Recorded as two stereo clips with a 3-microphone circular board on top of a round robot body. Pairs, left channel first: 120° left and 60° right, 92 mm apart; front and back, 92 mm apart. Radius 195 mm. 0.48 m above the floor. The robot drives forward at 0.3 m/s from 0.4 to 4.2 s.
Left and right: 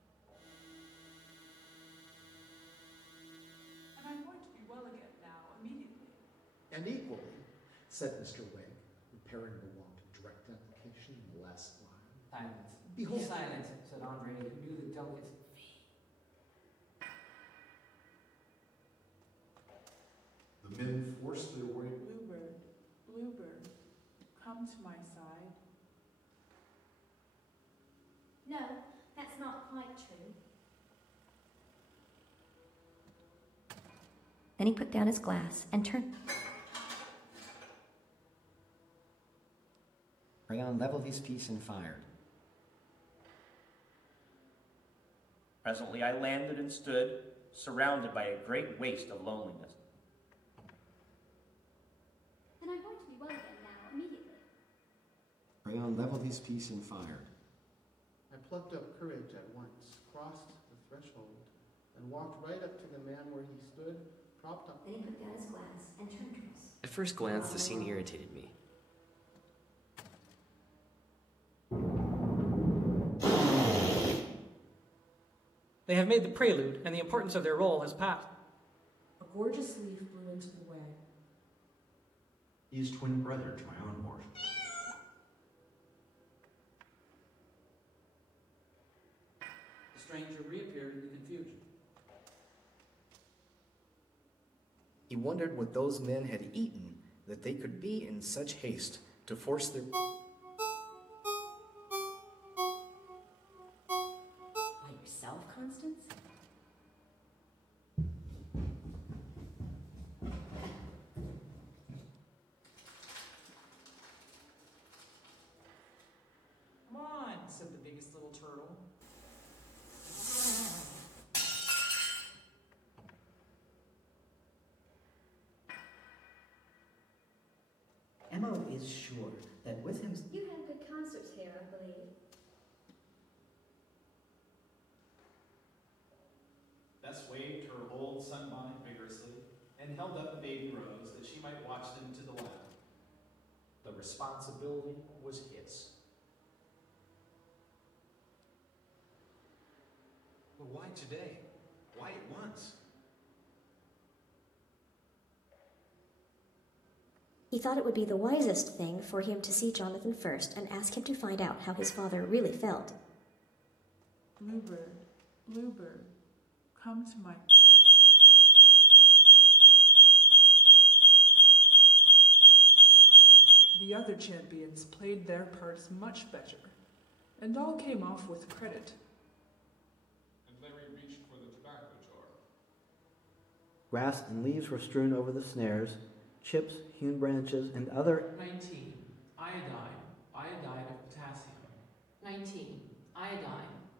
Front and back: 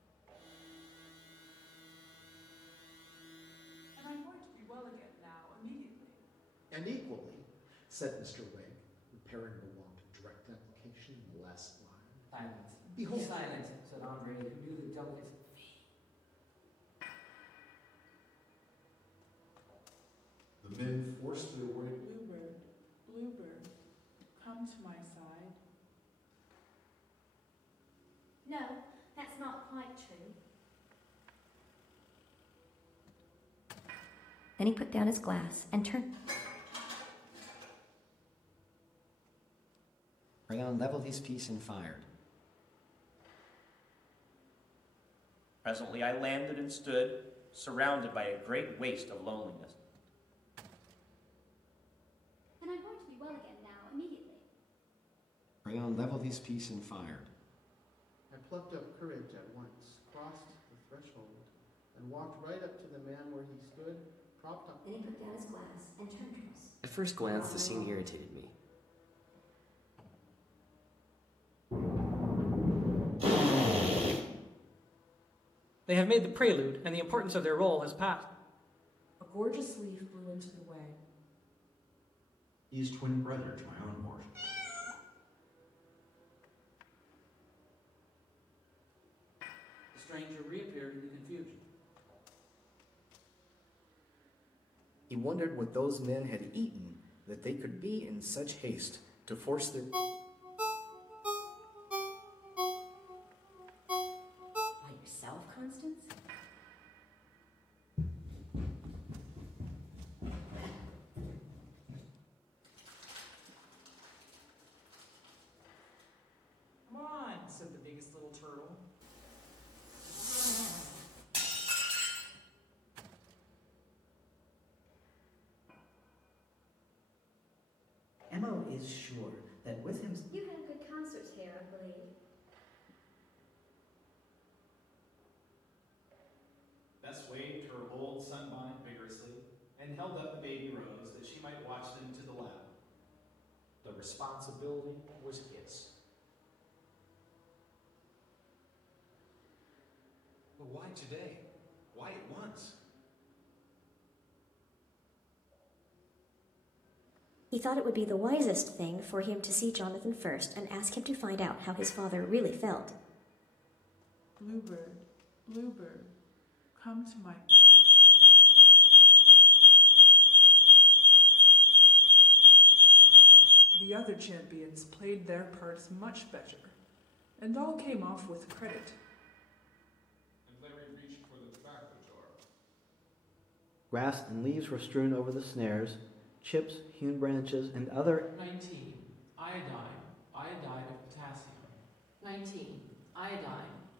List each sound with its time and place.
4.0 s a woman speaking: 150° right, 4.5 m
6.7 s a man speaking: 155° left, 1.5 m
12.3 s a man speaking: 155° left, 5 m
15.4 s whispering: 130° right, 1.7 m
20.6 s a man speaking: straight behind, 5 m
22.0 s a woman speaking: 170° right, 2 m
28.4 s a woman speaking: 130° right, 2.5 m
34.6 s a woman speaking: 60° left, 0.7 m
36.1 s dishes clattering: 165° left, 5.5 m
40.5 s a man speaking: 85° left, 1.1 m
45.6 s a man speaking: 100° left, 1.2 m
52.6 s a woman speaking: 155° left, 1.2 m
55.6 s a man speaking: 80° right, 1.2 m
58.3 s a man speaking: 135° left, 2 m
64.8 s a woman speaking: 170° right, 5 m
66.8 s a man speaking: 150° right, 0.9 m
71.7 s breathing: 145° left, 3.5 m
73.2 s a drill: straight behind, 1.7 m
75.9 s a man speaking: 120° right, 0.8 m
79.2 s a woman speaking: 120° right, 2.5 m
82.7 s a man speaking: 160° left, 4.5 m
84.3 s a cat meowing: 120° left, 1.0 m
89.9 s a man speaking: 140° right, 2 m
95.1 s a man speaking: 155° right, 1.1 m
99.9 s a ringtone: 115° right, 0.8 m
104.8 s a woman speaking: 150° left, 2 m
108.0 s running footsteps: 130° right, 0.7 m; by 112.0 s 170° left, 3.5 m
112.6 s crumpling: 170° left, 4 m
116.9 s a woman speaking: 120° left, 3 m
119.0 s a zipper: 160° left, 1.6 m
121.3 s dishes clattering: 170° left, 3 m
128.3 s a man speaking: 120° left, 2.5 m
130.3 s a woman speaking: 135° right, 3 m
137.0 s a man speaking: 150° left, 3.5 m
143.8 s a man speaking: 175° left, 4 m
150.6 s a man speaking: 160° left, 3 m
157.5 s a woman speaking: 135° left, 0.8 m
164.4 s a woman speaking: 75° left, 1.3 m
167.5 s a fire alarm: 175° left, 1.6 m
173.7 s a woman speaking: 130° left, 1.1 m
180.5 s a man speaking: 145° left, 4 m
183.9 s a man speaking: 130° left, 0.7 m
188.3 s a woman speaking: straight behind, 5.5 m
192.2 s a woman speaking: 160° right, 5.5 m